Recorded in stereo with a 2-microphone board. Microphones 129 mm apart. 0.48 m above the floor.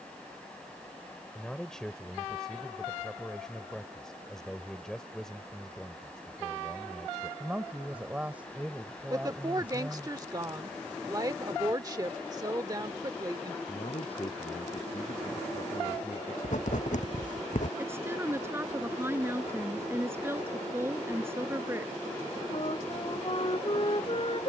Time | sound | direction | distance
1.4 | a man speaking | 5° left (ahead or behind) | ?
7.4 | a woman speaking | 10° right (ahead or behind) | ?
9.1 | a woman speaking | 30° right (ahead or behind) | ?
13.7 | a man speaking | 50° left (ahead or behind) | ?
16.4 | writing | 70° left (ahead or behind) | ?
17.8 | a woman speaking | 20° right (ahead or behind) | ?
22.5 | a flute | 45° left (ahead or behind) | ?